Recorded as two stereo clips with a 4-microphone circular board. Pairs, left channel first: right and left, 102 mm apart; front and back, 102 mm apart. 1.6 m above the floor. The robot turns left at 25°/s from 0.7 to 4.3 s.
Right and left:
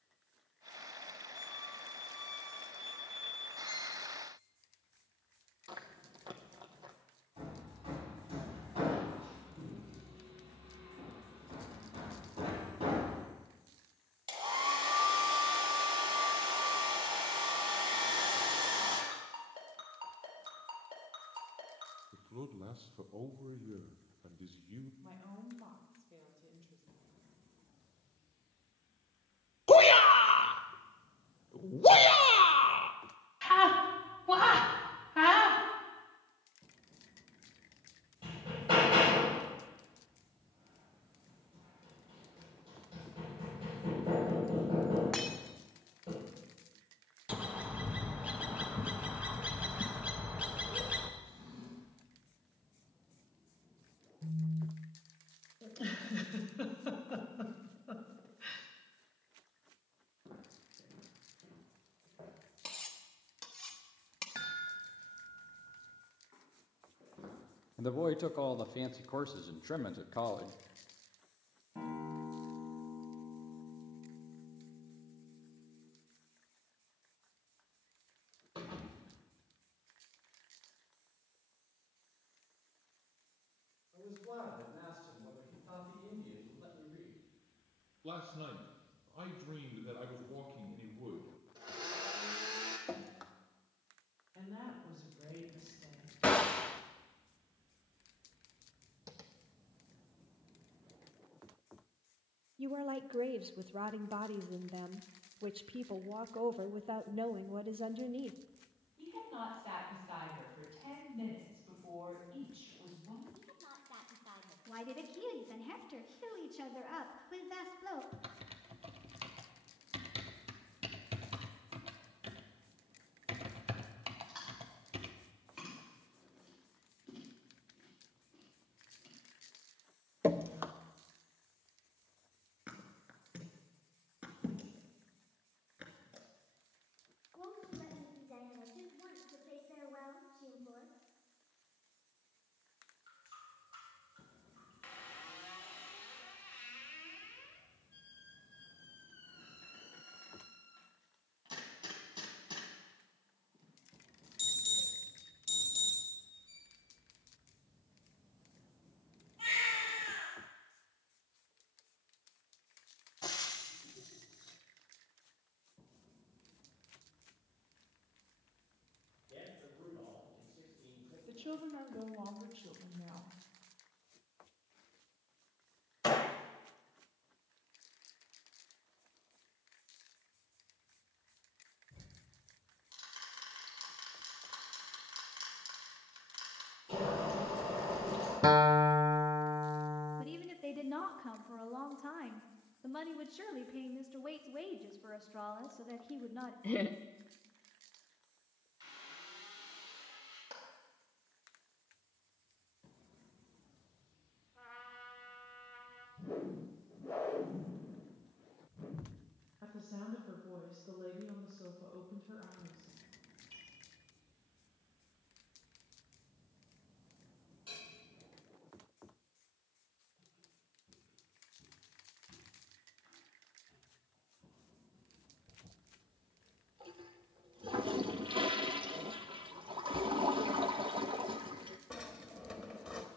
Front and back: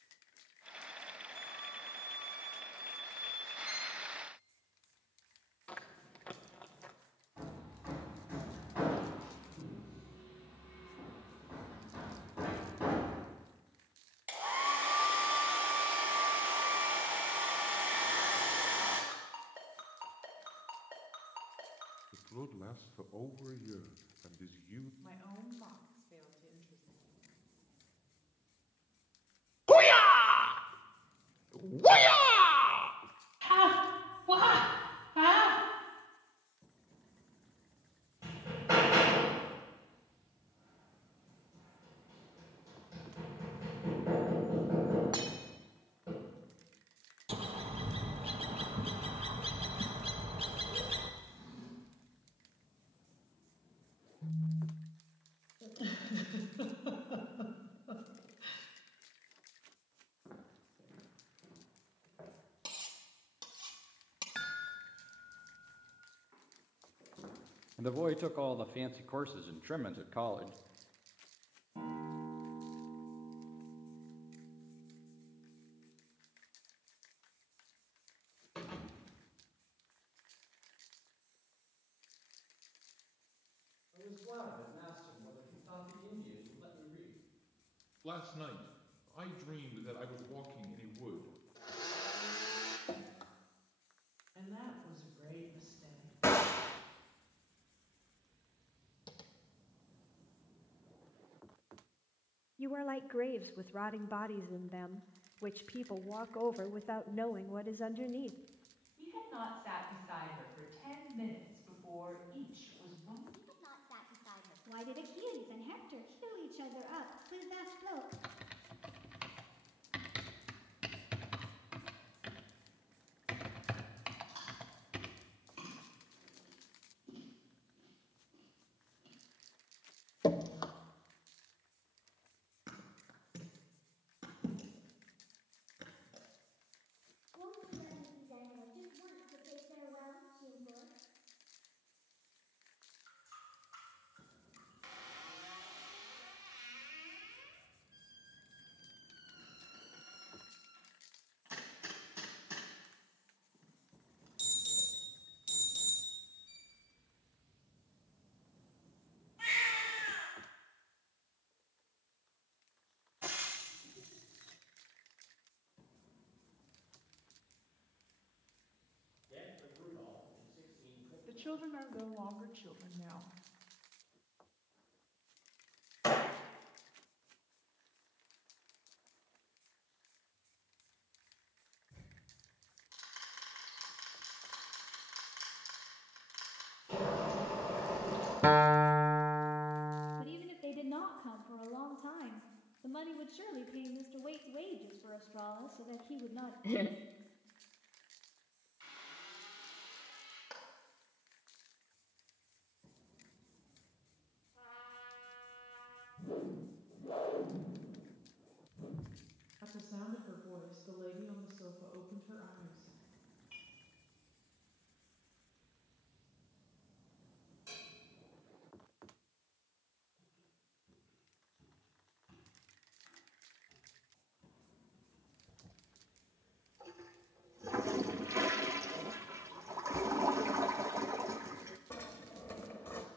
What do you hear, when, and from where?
1.4 s a violin: 150° left, 5 m; by 3.5 s 95° left, 5 m
3.6 s a violin: 110° left, 4 m; by 4.0 s 105° left, 4 m
5.7 s chewing: 75° left, 0.9 m
7.4 s hammering: 105° left, 6.5 m
14.3 s a hair dryer: 110° left, 2.5 m
19.1 s a ringtone: 115° left, 3 m
22.1 s a man speaking: 70° left, 0.8 m
25.0 s a woman speaking: 85° left, 2.5 m
29.7 s a shout: 75° right, 0.7 m
33.4 s a scream: 175° right, 3 m
38.2 s hammering: 120° left, 7.5 m
45.1 s breaking glass: 170° right, 1.2 m
47.3 s a bird: 170° left, 1.1 m
51.2 s a drawer: 120° left, 5.5 m
54.2 s a phone buzzing: 65° left, 0.6 m
55.6 s a giggle: 10° right, 1.6 m
60.2 s footsteps: 105° left, 7.5 m; by 62.4 s 110° left, 6.5 m
62.6 s cutlery clinking: 165° right, 1.2 m
64.3 s a chime: 80° left, 1.6 m
66.3 s footsteps: 135° left, 7 m; by 67.3 s 130° left, 7 m
67.8 s a man speaking: 115° right, 0.7 m
71.8 s a guitar: 155° left, 5.5 m
78.5 s a thud: 85° left, 2.0 m
83.9 s a man speaking: 145° left, 7.5 m
88.0 s a man speaking: 90° left, 1.4 m
91.5 s a blender: 45° left, 1.7 m
92.9 s dripping: straight ahead, 1.0 m
94.3 s a woman speaking: 135° left, 5 m
96.2 s a gunshot: 25° right, 0.9 m
99.1 s tapping: 35° left, 0.9 m
102.6 s a woman speaking: 70° left, 0.6 m
109.0 s a woman speaking: 110° left, 7.5 m
113.3 s a woman speaking: 50° left, 1.8 m
114.7 s a woman speaking: 175° right, 2 m
118.1 s typing on a keyboard: 100° left, 0.8 m
124.3 s chewing: 175° left, 4 m
130.2 s dripping: 30° left, 0.6 m
132.7 s a thud: 165° left, 2 m
137.3 s a woman speaking: 175° right, 3 m
143.1 s a running tap: 125° left, 5.5 m
144.8 s a squeak: 150° right, 1.2 m
151.4 s a gunshot: 120° left, 2.5 m
154.4 s an alarm: 100° left, 4 m
156.5 s a violin: 140° left, 6.5 m
159.4 s a baby crying: 95° left, 8.5 m
163.2 s frying: 115° right, 0.8 m
169.3 s a man speaking: 110° left, 6.5 m
171.3 s a woman speaking: 105° left, 1.5 m
176.0 s a gunshot: 45° right, 1.0 m
181.9 s ticking: 120° left, 3 m
186.9 s boiling: 115° left, 9 m
188.4 s a guitar: 120° left, 0.5 m
190.2 s a woman speaking: straight ahead, 0.9 m
196.6 s laughter: 35° right, 0.5 m
198.8 s a squeak: 135° left, 9 m
200.5 s a clap: 90° left, 3 m
204.6 s a trumpet: 5° right, 2.5 m
206.2 s a whoosh: 20° right, 1.1 m
209.6 s a woman speaking: 135° left, 2.5 m
213.5 s dishes clattering: 105° left, 9 m
217.7 s a bell: 120° left, 7.5 m
220.2 s a squeak: 125° left, 6.5 m
225.5 s a toilet flushing: 120° left, 0.6 m
231.9 s a drawer: 20° left, 1.4 m